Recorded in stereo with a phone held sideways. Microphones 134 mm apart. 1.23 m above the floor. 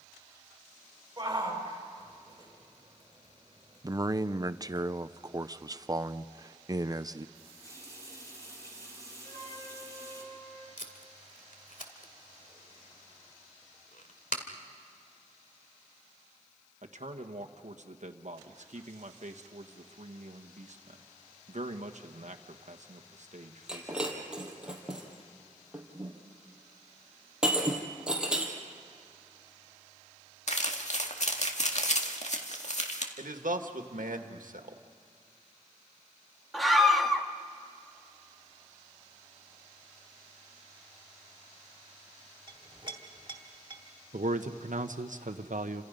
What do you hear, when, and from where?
1.2 s a shout: 30° right (ahead or behind), 5.5 m
3.8 s a man speaking: 25° right (ahead or behind), 0.6 m
7.3 s a running tap: 25° left (ahead or behind), 5.5 m
9.2 s a flute: 30° left (ahead or behind), 7 m
10.8 s tape being pulled: 75° left (ahead or behind), 2 m
16.8 s a man speaking: 60° right (ahead or behind), 1.5 m
23.7 s breaking glass: 5° right (ahead or behind), 3.5 m
30.5 s crumpling: 60° left (ahead or behind), 1.9 m
33.2 s a man speaking: 80° right, 1.7 m
36.5 s a scream: centre (ahead or behind), 1.8 m
42.5 s a clink: 35° right (ahead or behind), 2 m
44.1 s a man speaking: 70° right (ahead or behind), 1.1 m